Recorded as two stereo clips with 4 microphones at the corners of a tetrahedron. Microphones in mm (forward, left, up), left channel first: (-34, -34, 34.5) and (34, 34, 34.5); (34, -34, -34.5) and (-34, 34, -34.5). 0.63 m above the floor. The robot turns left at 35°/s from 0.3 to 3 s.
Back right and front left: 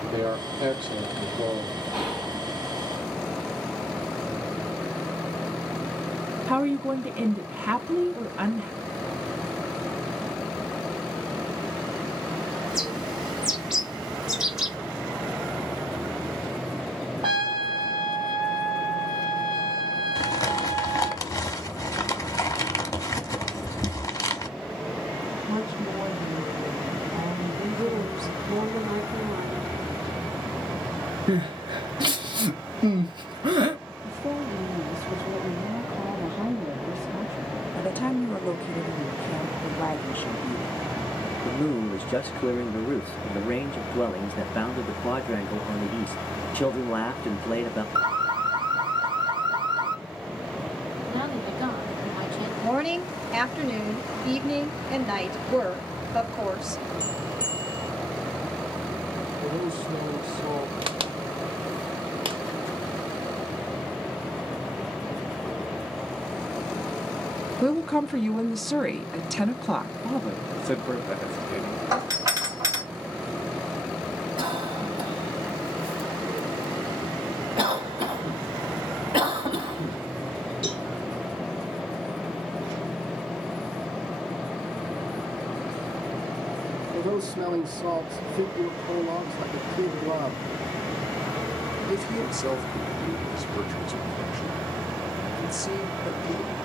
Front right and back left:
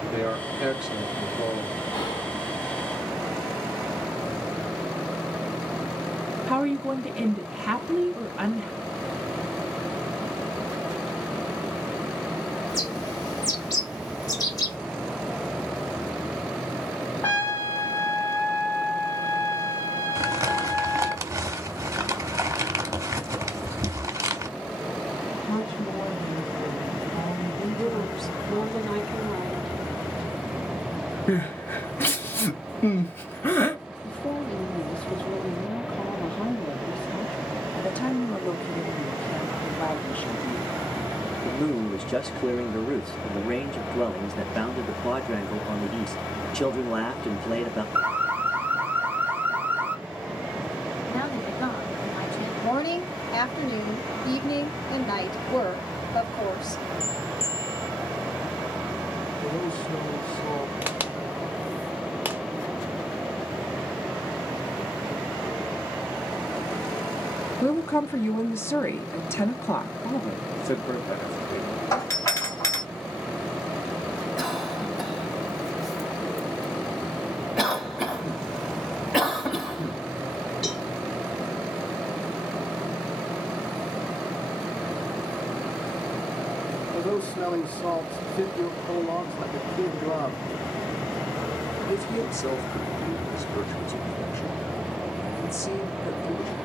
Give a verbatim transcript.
They are excellent control. How are you going to end it? Happily or unhappily? Much more than um, words, more than I can write. Before Louise was what we now call a high-level country. By the time you were located in your camp, the riding should be. The moon was just clearing the roofs and the range of dwellings that bounded the quadrangle on the east. Children laughed and played about. Now that they're gone, I chant morning, afternoon, evening, and night were, of course. Oh, so, so. We will come for you in the Surrey at ten o'clock, Father, said Bertha hesitating. Well, those smelling salts fit your prologues like a kid glove. If he himself could believe this virtuous perfection, I can see that people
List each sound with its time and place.
0.1 s a man speaking: 75° left, 1.4 m; by 1.8 s 20° left, 1.4 m
1.9 s whispering: 30° right, 1.4 m; by 2.4 s 50° right, 1.4 m
6.5 s a woman speaking: 70° left, 0.5 m
12.7 s a bird: 35° right, 1.3 m
17.2 s a trumpet: 25° left, 3.5 m
20.1 s crumpling: straight behind, 0.9 m
25.5 s a woman speaking: straight ahead, 2 m
27.7 s a woman speaking: 40° left, 1.3 m
31.3 s crying: 20° left, 0.8 m
34.0 s a woman speaking: 20° left, 0.9 m
37.8 s a woman speaking: 95° right, 0.6 m
41.5 s a man speaking: 110° right, 0.5 m
48.0 s an alarm: 70° left, 0.7 m
51.1 s a woman speaking: 20° left, 3.5 m
52.6 s a woman speaking: 35° right, 0.9 m
57.0 s a bell: 5° left, 0.7 m
59.4 s a man speaking: 30° left, 1.5 m
60.8 s a crack: 65° left, 0.8 m
67.6 s a woman speaking: 50° right, 0.6 m
70.0 s a woman speaking: 55° right, 0.6 m
71.9 s a doorbell: 5° left, 2 m
74.4 s a cough: 45° left, 2 m
80.6 s a cowbell: 45° left, 2.5 m
87.0 s a man speaking: 25° left, 1.2 m
91.8 s a man speaking: 40° right, 1.2 m